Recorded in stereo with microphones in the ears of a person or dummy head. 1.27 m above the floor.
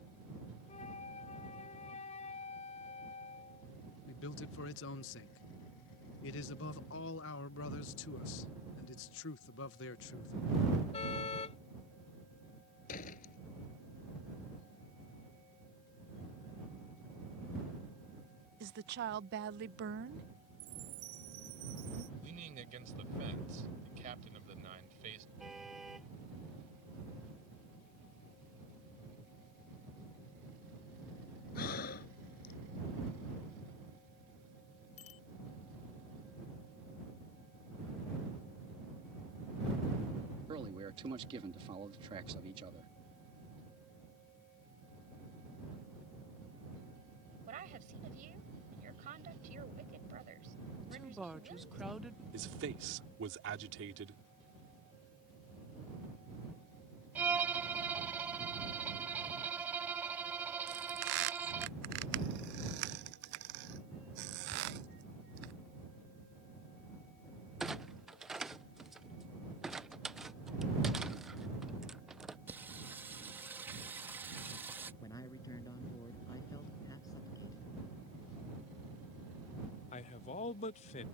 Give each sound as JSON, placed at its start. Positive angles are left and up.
{"t": 0.7, "sound": "a flute", "side_deg": 45}
{"t": 4.1, "sound": "a man speaking", "side_deg": 75}
{"t": 10.9, "sound": "a car horn", "side_deg": 35}
{"t": 12.9, "sound": "a door slam", "side_deg": 50}
{"t": 18.6, "sound": "a woman speaking", "side_deg": -65}
{"t": 20.6, "sound": "a chime", "side_deg": -80}
{"t": 22.2, "sound": "a man speaking", "side_deg": -45}
{"t": 25.4, "sound": "a car horn", "side_deg": -5}
{"t": 31.6, "sound": "breathing", "side_deg": 55}
{"t": 35.0, "sound": "a bicycle bell", "side_deg": 40}
{"t": 40.5, "sound": "a man speaking", "side_deg": -35}
{"t": 47.5, "sound": "a woman speaking", "side_deg": -50}
{"t": 50.8, "sound": "a woman speaking", "side_deg": 0}
{"t": 52.3, "sound": "a man speaking", "side_deg": -75}
{"t": 57.1, "sound": "a violin", "side_deg": -10}
{"t": 60.7, "sound": "a squeak", "side_deg": -65}
{"t": 64.5, "sound": "ticking", "side_deg": -85}
{"t": 67.6, "sound": "a clunk", "side_deg": 0}
{"t": 72.5, "sound": "singing", "side_deg": -15}
{"t": 75.0, "sound": "a man speaking", "side_deg": 20}
{"t": 79.9, "sound": "a man speaking", "side_deg": 35}